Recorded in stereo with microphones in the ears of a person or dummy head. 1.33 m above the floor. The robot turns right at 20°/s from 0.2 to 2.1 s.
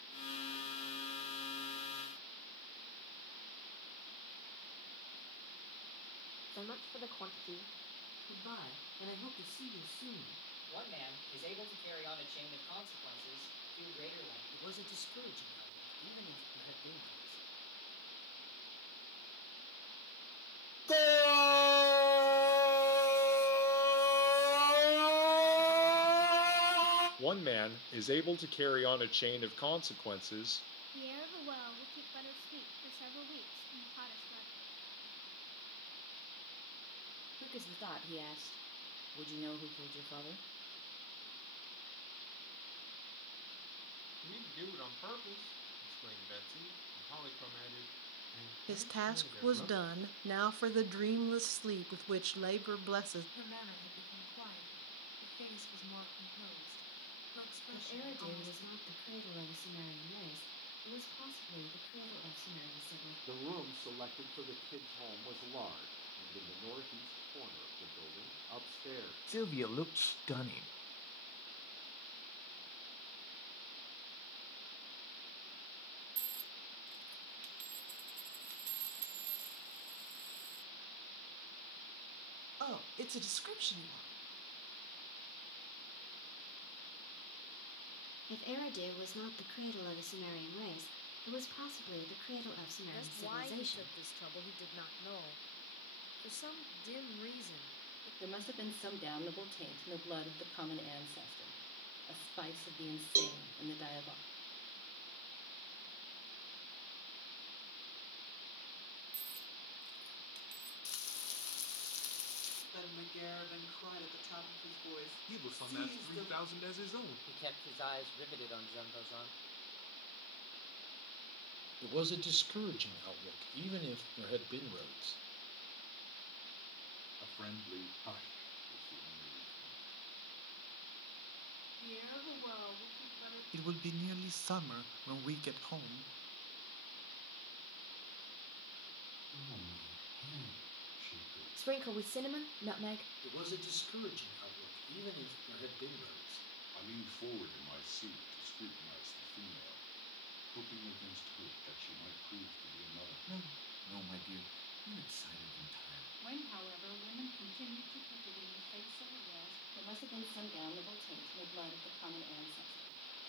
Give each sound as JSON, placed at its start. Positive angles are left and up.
{"t": 6.5, "sound": "a woman speaking", "side_deg": 25, "distance_m": 1.0}
{"t": 8.3, "sound": "a man speaking", "side_deg": 60, "distance_m": 2.0}
{"t": 10.7, "sound": "a man speaking", "side_deg": 45, "distance_m": 5.5}
{"t": 14.5, "sound": "a man speaking", "side_deg": 80, "distance_m": 2.5}
{"t": 20.9, "sound": "a shout", "side_deg": 10, "distance_m": 1.4}
{"t": 27.2, "sound": "a man speaking", "side_deg": 20, "distance_m": 0.8}
{"t": 30.9, "sound": "a woman speaking", "side_deg": -55, "distance_m": 1.0}
{"t": 37.4, "sound": "a woman speaking", "side_deg": 15, "distance_m": 1.4}
{"t": 44.2, "sound": "a man speaking", "side_deg": 5, "distance_m": 2.5}
{"t": 48.7, "sound": "a woman speaking", "side_deg": -65, "distance_m": 0.6}
{"t": 53.4, "sound": "a woman speaking", "side_deg": 80, "distance_m": 1.9}
{"t": 57.7, "sound": "a woman speaking", "side_deg": 60, "distance_m": 4.0}
{"t": 63.3, "sound": "a man speaking", "side_deg": -10, "distance_m": 1.3}
{"t": 69.3, "sound": "a man speaking", "side_deg": 20, "distance_m": 0.5}
{"t": 76.2, "sound": "a dropped coin", "side_deg": -40, "distance_m": 0.9}
{"t": 82.6, "sound": "a woman speaking", "side_deg": -65, "distance_m": 1.5}
{"t": 88.3, "sound": "a woman speaking", "side_deg": 60, "distance_m": 1.5}
{"t": 92.9, "sound": "a woman speaking", "side_deg": 55, "distance_m": 0.9}
{"t": 98.2, "sound": "a woman speaking", "side_deg": 10, "distance_m": 2.0}
{"t": 103.2, "sound": "a cowbell", "side_deg": -20, "distance_m": 0.8}
{"t": 109.1, "sound": "a dropped coin", "side_deg": -20, "distance_m": 1.2}
{"t": 110.8, "sound": "frying", "side_deg": 80, "distance_m": 1.4}
{"t": 112.7, "sound": "a woman speaking", "side_deg": 85, "distance_m": 3.5}
{"t": 115.3, "sound": "a man speaking", "side_deg": 80, "distance_m": 1.6}
{"t": 117.3, "sound": "a man speaking", "side_deg": 30, "distance_m": 1.2}
{"t": 121.8, "sound": "a man speaking", "side_deg": -35, "distance_m": 1.3}
{"t": 127.2, "sound": "a man speaking", "side_deg": 15, "distance_m": 2.0}
{"t": 131.8, "sound": "a woman speaking", "side_deg": 50, "distance_m": 3.5}
{"t": 133.5, "sound": "a man speaking", "side_deg": -80, "distance_m": 0.7}
{"t": 139.3, "sound": "a man speaking", "side_deg": 30, "distance_m": 4.0}
{"t": 141.6, "sound": "a woman speaking", "side_deg": -15, "distance_m": 1.0}
{"t": 143.2, "sound": "a man speaking", "side_deg": 80, "distance_m": 4.0}
{"t": 146.7, "sound": "a man speaking", "side_deg": 35, "distance_m": 2.5}
{"t": 153.3, "sound": "a man speaking", "side_deg": -15, "distance_m": 2.0}
{"t": 156.2, "sound": "a woman speaking", "side_deg": 15, "distance_m": 2.5}
{"t": 159.8, "sound": "a woman speaking", "side_deg": 40, "distance_m": 7.0}